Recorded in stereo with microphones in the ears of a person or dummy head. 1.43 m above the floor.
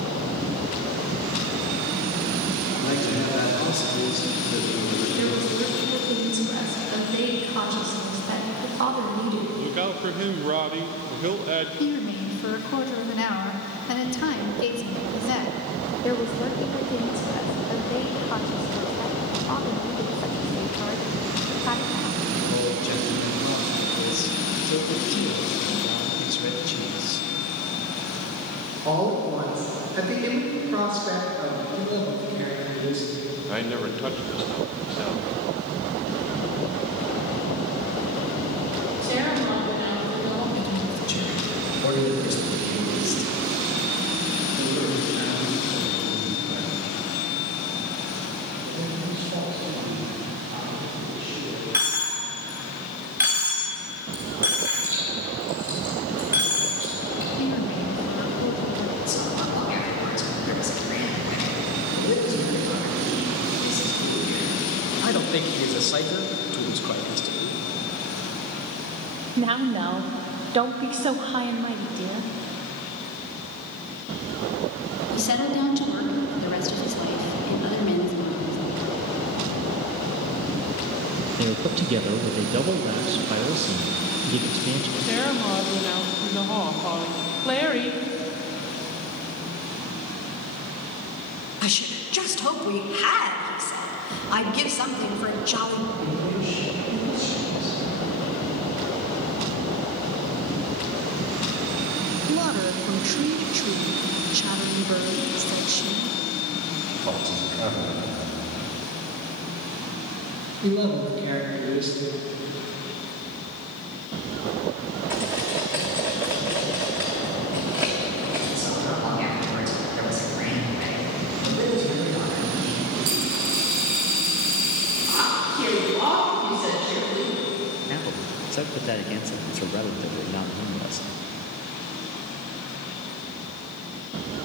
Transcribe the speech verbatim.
like to have that possible that there was little in his breast, a vague consciousness that the father needed. Look out for him, Roddy, or he'll add. He remained for a quarter of an hour, and at time gazing at Cosette. There was lurking within his breast a vague consciousness that the father needed such a safeguard to pat it out. Old gentleman laughed at this, took the tears down his red cheeks. All at once, at the imminent prospect of evil looking at this, I never touched this stuff myself. Sarah wanted to know if the dog into the chair. Order the person to be released. The word is found. I don't think he is a cipher to his quite custody. Now, no. Don't be so high and mighty, dear. He settled down to work with the rest of his life in other men's minds. They were put together with a double-lax spiral seam to give expansion. Sarah Maud went out through the hall calling, Clary! I should just hope we had, he said. I'd give something for a jolly... Flutter from tree to tree, chattering bird, said she. Thoughts of the traveler. Eleventh characteristic. So not long afterwards, there was a grand wedding. The widow's really daughter. Ah, here you are, he said cheerfully. Appleby said put that against him as a relative would not harmless.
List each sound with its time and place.
2.7 s a man speaking: 55° left (ahead or behind), 1.4 m
5.2 s a woman speaking: 60° right (ahead or behind), 2 m
9.6 s a man speaking: 35° right (ahead or behind), 0.5 m
11.8 s a woman speaking: 70° left (ahead or behind), 0.8 m
16.0 s a woman speaking: 15° left (ahead or behind), 0.5 m
22.3 s a man speaking: 75° left (ahead or behind), 1.1 m
28.9 s a woman speaking: 20° right (ahead or behind), 3.5 m
31.7 s a man speaking: 70° right (ahead or behind), 4.5 m
33.5 s a man speaking: centre (ahead or behind), 1.2 m
39.0 s a woman speaking: 15° right (ahead or behind), 4.5 m
40.5 s a man speaking: 60° left (ahead or behind), 1.6 m
44.6 s a man speaking: 55° right (ahead or behind), 2.5 m
48.6 s a man speaking: 55° right (ahead or behind), 2 m
51.7 s a dropped coin: 10° right (ahead or behind), 1.9 m
57.4 s a woman speaking: 65° left (ahead or behind), 1.2 m
59.0 s a man speaking: 80° left, 2 m
65.0 s a man speaking: 60° left (ahead or behind), 0.9 m
69.4 s a woman speaking: 25° right (ahead or behind), 0.7 m
75.1 s a woman speaking: 75° left (ahead or behind), 1.6 m
81.4 s a man speaking: 30° right (ahead or behind), 0.7 m
85.0 s a woman speaking: 5° left (ahead or behind), 1.1 m
91.6 s a woman speaking: 80° left, 1.3 m
96.0 s a woman speaking: 50° right (ahead or behind), 2 m
102.3 s a woman speaking: 70° right (ahead or behind), 0.5 m
107.0 s a man speaking: 35° right (ahead or behind), 2 m
110.6 s a man speaking: 30° right (ahead or behind), 2 m
115.1 s cutlery clinking: 10° right (ahead or behind), 1.7 m
118.5 s a man speaking: 70° right (ahead or behind), 4.5 m
123.1 s a dropped coin: 65° right (ahead or behind), 2.5 m
125.1 s a woman speaking: 10° right (ahead or behind), 3 m
127.9 s a man speaking: 45° left (ahead or behind), 0.8 m